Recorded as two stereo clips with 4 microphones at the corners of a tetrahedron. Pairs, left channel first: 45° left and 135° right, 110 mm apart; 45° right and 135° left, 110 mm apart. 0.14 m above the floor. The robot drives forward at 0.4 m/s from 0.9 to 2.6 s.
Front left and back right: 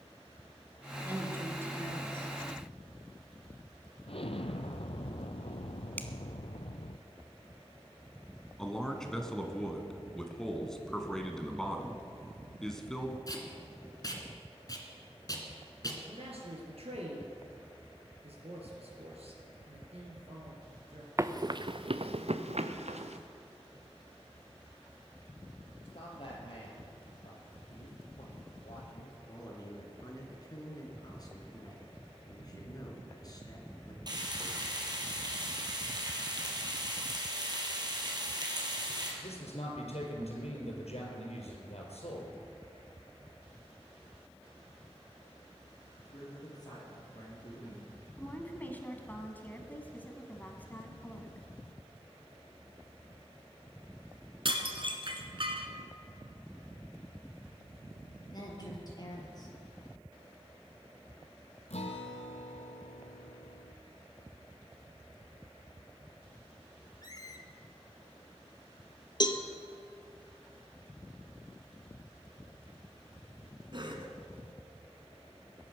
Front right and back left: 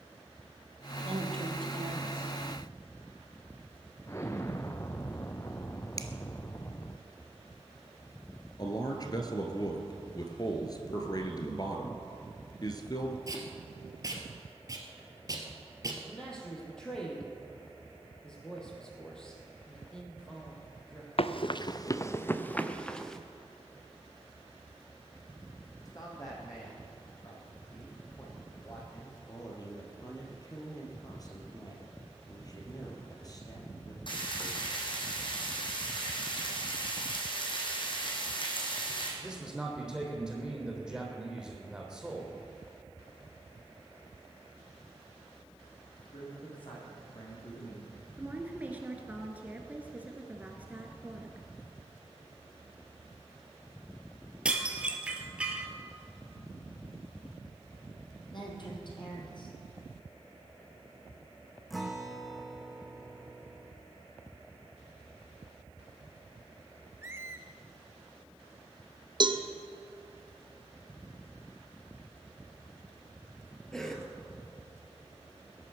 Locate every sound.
1.0 s a woman speaking: 160° left, 3 m
4.1 s an explosion: 20° left, 0.8 m
6.0 s a finger snap: 20° right, 1.0 m
8.6 s a man speaking: 40° right, 1.6 m
13.3 s tape being pulled: 90° left, 2 m
16.1 s a man speaking: 130° right, 4 m
21.2 s running footsteps: 75° right, 0.8 m; by 23.2 s 130° right, 1.5 m
25.9 s a man speaking: 10° left, 5.5 m
29.3 s a man speaking: straight ahead, 3 m
34.1 s frying: 85° right, 3.5 m
39.2 s a man speaking: 50° left, 4 m
45.9 s a man speaking: 10° right, 5.5 m
48.2 s a woman speaking: 85° left, 1.6 m
54.5 s dishes clattering: 145° right, 1.5 m
58.3 s a woman speaking: 5° right, 4 m
61.7 s a guitar: 45° left, 1.4 m
67.0 s a squeak: 80° left, 1.1 m
69.2 s a cowbell: 90° left, 1.0 m
73.7 s a cough: 130° right, 1.6 m